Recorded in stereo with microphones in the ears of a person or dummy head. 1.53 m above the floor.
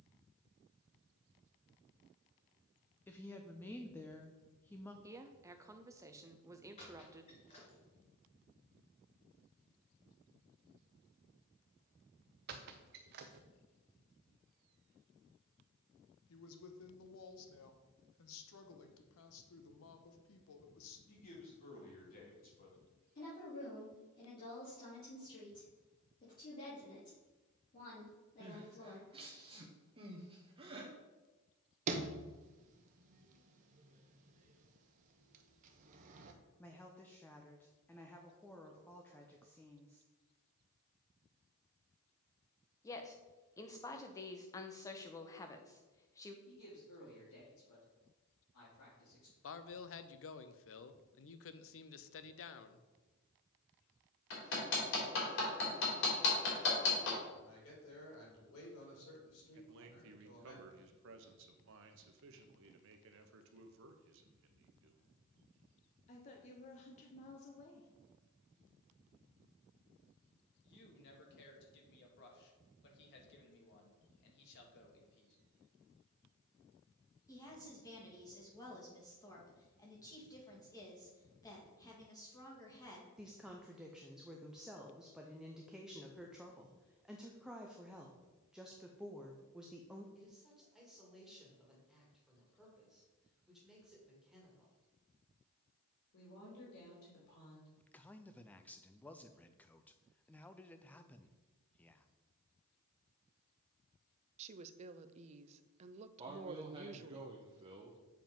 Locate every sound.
3.1 s a woman speaking: 5° left (ahead or behind), 0.5 m
5.0 s a woman speaking: 15° right (ahead or behind), 0.6 m
6.8 s a squeak: 30° left (ahead or behind), 3 m
12.5 s a squeak: 45° right (ahead or behind), 0.6 m
16.3 s a woman speaking: 70° left (ahead or behind), 1.1 m
21.1 s a man speaking: 45° left (ahead or behind), 2.5 m
23.1 s a woman speaking: 45° left (ahead or behind), 3.5 m
28.4 s crying: 30° right (ahead or behind), 1.2 m
31.9 s a sliding door: 45° right (ahead or behind), 0.9 m
36.6 s a woman speaking: 5° left (ahead or behind), 0.6 m
42.8 s a woman speaking: 20° left (ahead or behind), 0.9 m
46.5 s a man speaking: 80° left, 4 m
49.4 s a man speaking: 65° left (ahead or behind), 0.7 m
54.3 s hammering: 70° left (ahead or behind), 3.5 m
57.3 s a man speaking: 80° left, 4 m
59.5 s a man speaking: 70° right (ahead or behind), 1.0 m
66.1 s a woman speaking: 40° left (ahead or behind), 1.0 m
70.6 s a man speaking: 65° left (ahead or behind), 1.9 m
77.3 s a woman speaking: 20° left (ahead or behind), 2 m
83.2 s a woman speaking: 5° right (ahead or behind), 0.6 m
90.2 s a man speaking: centre (ahead or behind), 2.5 m
96.1 s a woman speaking: 65° left (ahead or behind), 3 m
97.8 s a man speaking: 10° left (ahead or behind), 0.6 m
104.4 s a woman speaking: 35° right (ahead or behind), 0.5 m
106.2 s a man speaking: 30° right (ahead or behind), 0.8 m